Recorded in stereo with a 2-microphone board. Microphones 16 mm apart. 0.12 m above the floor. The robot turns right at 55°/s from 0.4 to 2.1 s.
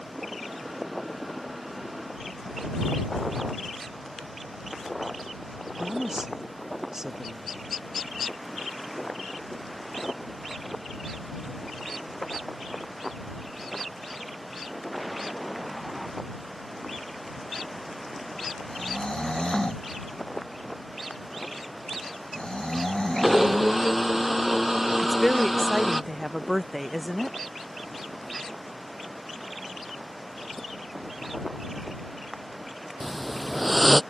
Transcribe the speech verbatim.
Vamos saber. It's very exciting to have a birthday, isn't it?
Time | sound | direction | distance
5.8 | a woman speaking | 35° right (ahead or behind) | ?
14.9 | an explosion | 25° right (ahead or behind) | ?
18.7 | snoring | 65° left (ahead or behind) | ?
23.2 | a blender | 35° right (ahead or behind) | ?
25.0 | a woman speaking | centre (ahead or behind) | ?
33.0 | snoring | 5° left (ahead or behind) | ?